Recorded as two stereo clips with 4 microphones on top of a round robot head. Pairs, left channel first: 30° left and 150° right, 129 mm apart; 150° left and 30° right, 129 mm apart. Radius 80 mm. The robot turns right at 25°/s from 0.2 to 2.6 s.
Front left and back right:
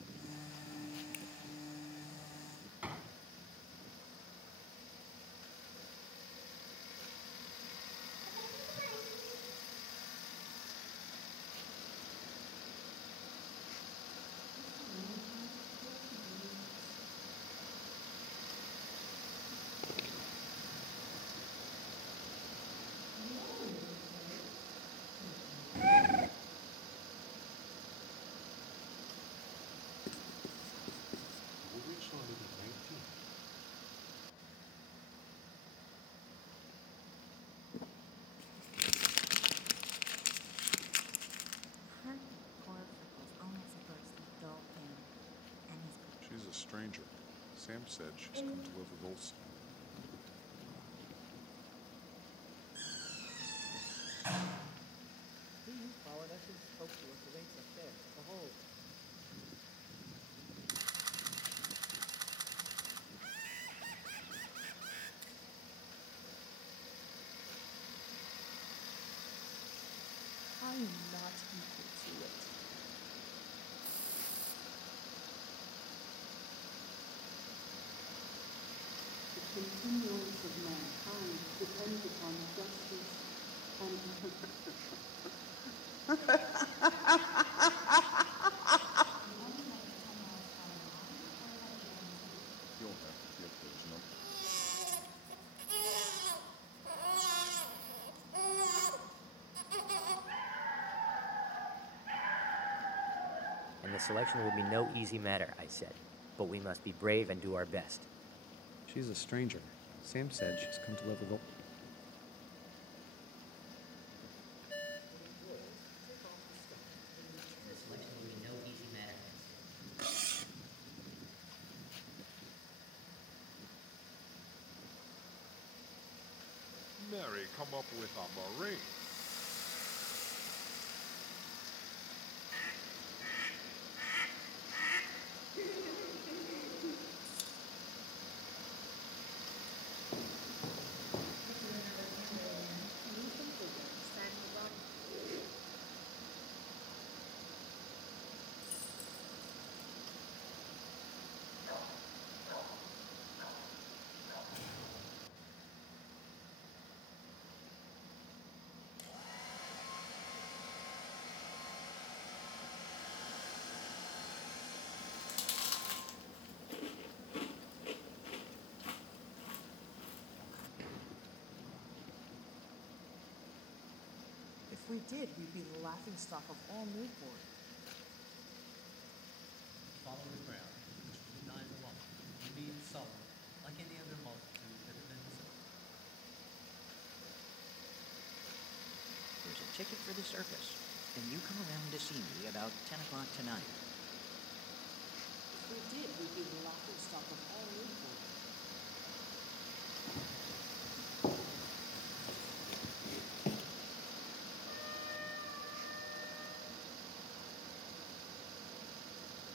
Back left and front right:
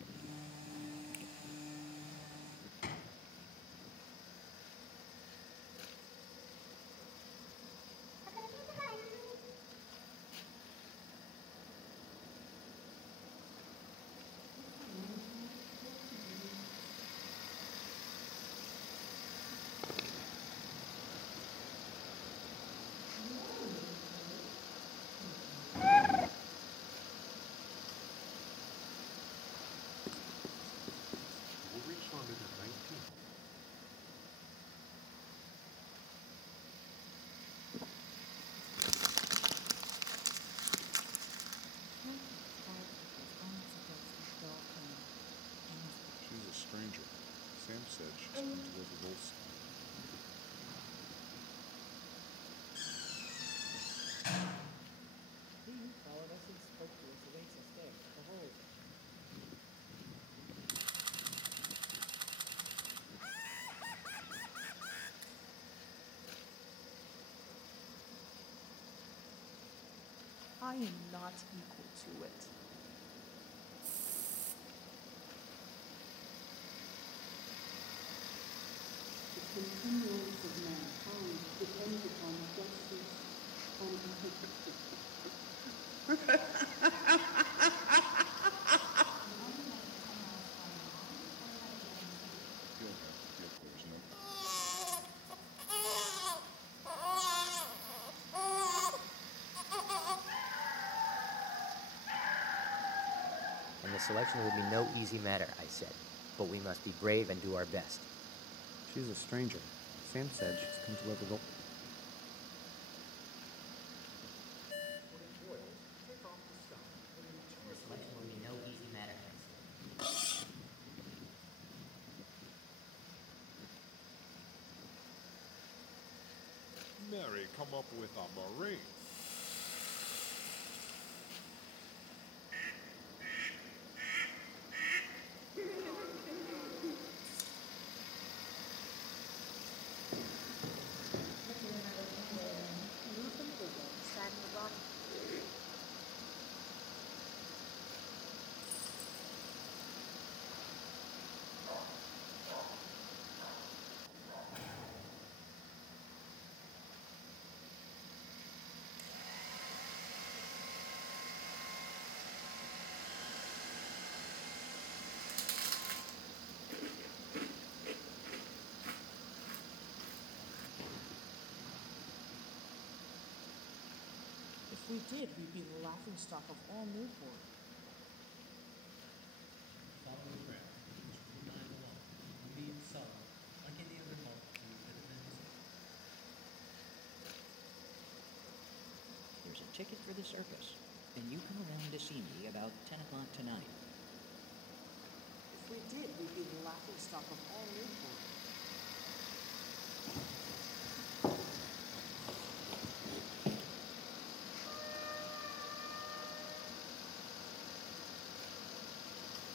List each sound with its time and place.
1.1 s a finger snap: 45° left, 3.5 m
2.8 s a gunshot: 135° left, 1.5 m
8.3 s singing: 110° right, 1.8 m
14.6 s a woman speaking: 90° right, 8.5 m
19.8 s breathing: 65° left, 4 m
23.1 s a woman speaking: 90° right, 8 m
25.8 s a bird: 130° right, 0.5 m
30.1 s writing: 55° left, 0.9 m
31.6 s a man speaking: 110° right, 2 m
37.7 s crumpling: 30° left, 1.3 m
41.9 s a woman speaking: 80° right, 1.5 m
46.2 s a man speaking: 60° right, 0.6 m
48.3 s a violin: 110° right, 3 m
52.8 s a door slam: 135° left, 6 m
55.7 s a man speaking: 65° right, 1.4 m
60.7 s a camera shutter: 85° right, 1.2 m
63.2 s laughter: 140° right, 1.6 m
65.2 s a finger snap: 90° right, 5 m
70.6 s a woman speaking: 60° left, 1.7 m
73.8 s a hiss: 65° right, 1.1 m
79.4 s a woman speaking: 80° right, 3 m
84.2 s laughter: 30° right, 2.5 m
89.2 s a woman speaking: 90° left, 7 m
92.8 s a man speaking: 35° right, 1.4 m
94.1 s a baby crying: 120° right, 2.5 m
100.3 s a dog barking: straight behind, 6.5 m
103.8 s a man speaking: 85° right, 0.5 m
108.9 s a man speaking: 45° left, 0.5 m
110.4 s a ringtone: 110° left, 1.7 m
115.1 s a man speaking: 65° left, 5 m
117.6 s a man speaking: 135° right, 8.5 m
120.0 s cutlery clinking: 160° right, 0.5 m
127.0 s a man speaking: 130° left, 1.1 m
129.0 s frying: 100° left, 7 m
132.5 s a scream: 40° right, 4 m
135.6 s laughter: 45° left, 2 m
137.2 s a pop: 80° left, 3.5 m
140.1 s footsteps: 15° right, 3 m; by 141.3 s 25° right, 3 m
141.4 s a woman speaking: 145° right, 6 m
143.1 s a woman speaking: 145° right, 3 m
144.9 s a squeak: 160° left, 3 m
148.6 s keys jangling: 80° left, 9 m
151.6 s a dog barking: 25° left, 6.5 m
154.5 s a whoosh: 70° left, 5.5 m
159.0 s a hair dryer: 30° right, 7 m
165.0 s chewing: 15° right, 0.6 m
170.8 s a drawer: 165° right, 7.5 m
174.7 s a woman speaking: 80° right, 1.9 m
179.9 s a man speaking: 60° right, 5 m
184.5 s a finger snap: 120° right, 0.6 m
189.4 s a man speaking: 55° right, 1.5 m
195.5 s a woman speaking: 100° right, 3 m
200.1 s running footsteps: 90° left, 4.5 m; by 203.7 s 5° right, 1.8 m
204.7 s a trumpet: 45° left, 7 m